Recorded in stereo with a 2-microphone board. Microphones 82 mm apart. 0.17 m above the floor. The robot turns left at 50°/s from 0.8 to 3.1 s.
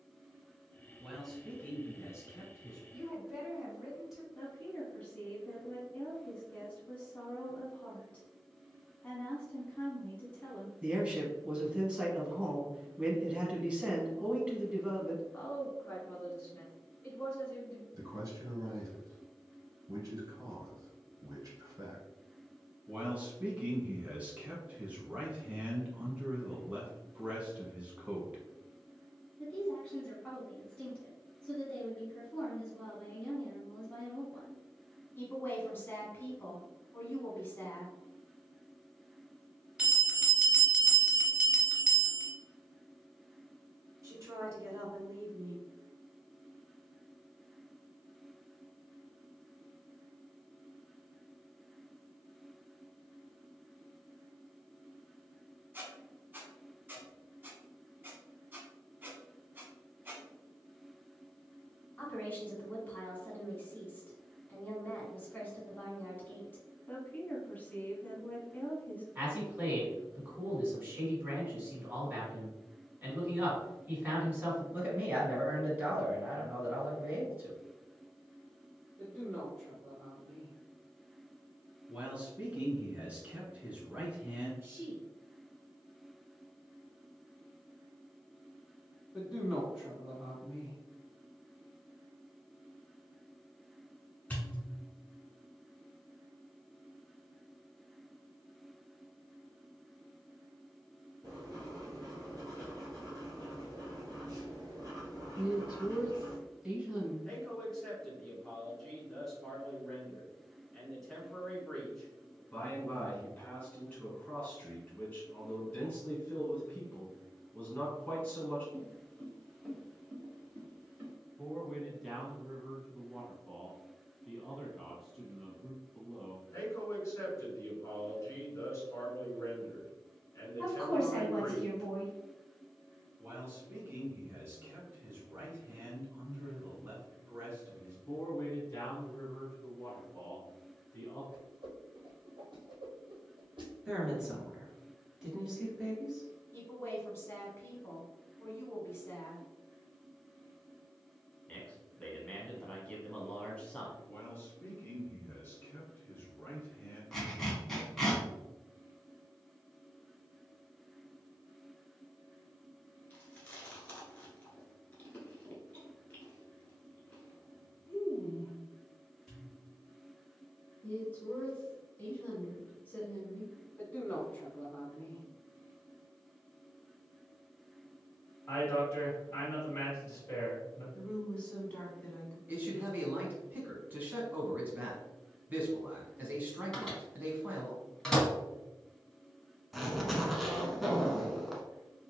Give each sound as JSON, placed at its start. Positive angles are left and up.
{"t": 1.0, "sound": "a man speaking", "azimuth_deg": -170, "distance_m": 1.4}
{"t": 2.9, "sound": "a woman speaking", "side_deg": 0, "distance_m": 1.4}
{"t": 4.3, "sound": "a woman speaking", "side_deg": 20, "distance_m": 1.1}
{"t": 10.8, "sound": "a man speaking", "side_deg": -15, "distance_m": 1.1}
{"t": 15.3, "sound": "a woman speaking", "side_deg": 20, "distance_m": 1.3}
{"t": 17.9, "sound": "a man speaking", "side_deg": -45, "distance_m": 1.8}
{"t": 22.9, "sound": "a man speaking", "side_deg": -15, "distance_m": 1.1}
{"t": 29.4, "sound": "a woman speaking", "side_deg": 15, "distance_m": 1.2}
{"t": 35.2, "sound": "a woman speaking", "side_deg": 30, "distance_m": 1.1}
{"t": 39.8, "sound": "a bell", "side_deg": -15, "distance_m": 1.8}
{"t": 44.0, "sound": "a woman speaking", "side_deg": -40, "distance_m": 1.7}
{"t": 55.7, "sound": "a squeak", "side_deg": -25, "distance_m": 0.7}
{"t": 62.0, "sound": "a woman speaking", "side_deg": 25, "distance_m": 1.7}
{"t": 66.9, "sound": "a woman speaking", "side_deg": 20, "distance_m": 1.1}
{"t": 69.2, "sound": "a man speaking", "side_deg": -25, "distance_m": 1.9}
{"t": 74.7, "sound": "a man speaking", "side_deg": -25, "distance_m": 1.4}
{"t": 79.0, "sound": "a man speaking", "side_deg": 5, "distance_m": 2.0}
{"t": 81.9, "sound": "a man speaking", "side_deg": -20, "distance_m": 1.9}
{"t": 84.6, "sound": "a woman speaking", "side_deg": -30, "distance_m": 1.6}
{"t": 89.1, "sound": "a man speaking", "side_deg": -10, "distance_m": 1.4}
{"t": 94.3, "sound": "a pop", "side_deg": 20, "distance_m": 1.3}
{"t": 101.2, "sound": "writing", "side_deg": -45, "distance_m": 1.7}
{"t": 105.4, "sound": "a woman speaking", "side_deg": -15, "distance_m": 1.1}
{"t": 107.2, "sound": "a man speaking", "side_deg": 5, "distance_m": 1.7}
{"t": 112.5, "sound": "a man speaking", "side_deg": 20, "distance_m": 1.6}
{"t": 118.7, "sound": "footsteps", "side_deg": 20, "distance_m": 1.9}
{"t": 121.4, "sound": "a man speaking", "side_deg": 0, "distance_m": 1.3}
{"t": 126.5, "sound": "a man speaking", "side_deg": 40, "distance_m": 1.6}
{"t": 130.6, "sound": "a woman speaking", "side_deg": 5, "distance_m": 1.3}
{"t": 133.2, "sound": "a man speaking", "side_deg": -30, "distance_m": 1.6}
{"t": 138.1, "sound": "a man speaking", "side_deg": 25, "distance_m": 1.3}
{"t": 141.3, "sound": "a whoosh", "side_deg": -80, "distance_m": 1.3}
{"t": 143.8, "sound": "a woman speaking", "side_deg": -5, "distance_m": 1.8}
{"t": 146.5, "sound": "a woman speaking", "side_deg": 30, "distance_m": 1.3}
{"t": 151.5, "sound": "a man speaking", "side_deg": 15, "distance_m": 1.0}
{"t": 154.1, "sound": "a man speaking", "side_deg": 30, "distance_m": 1.5}
{"t": 157.1, "sound": "a zipper", "side_deg": 5, "distance_m": 1.4}
{"t": 163.1, "sound": "chewing", "side_deg": 20, "distance_m": 1.3}
{"t": 169.3, "sound": "a pop", "side_deg": 10, "distance_m": 1.8}
{"t": 170.8, "sound": "a woman speaking", "side_deg": 25, "distance_m": 1.6}
{"t": 173.8, "sound": "a man speaking", "side_deg": 20, "distance_m": 1.1}
{"t": 178.5, "sound": "a man speaking", "side_deg": 25, "distance_m": 1.6}
{"t": 180.9, "sound": "a woman speaking", "side_deg": 15, "distance_m": 1.5}
{"t": 182.5, "sound": "a man speaking", "side_deg": -25, "distance_m": 1.1}
{"t": 186.7, "sound": "a microwave", "side_deg": 10, "distance_m": 1.4}
{"t": 189.7, "sound": "a zipper", "side_deg": 0, "distance_m": 0.8}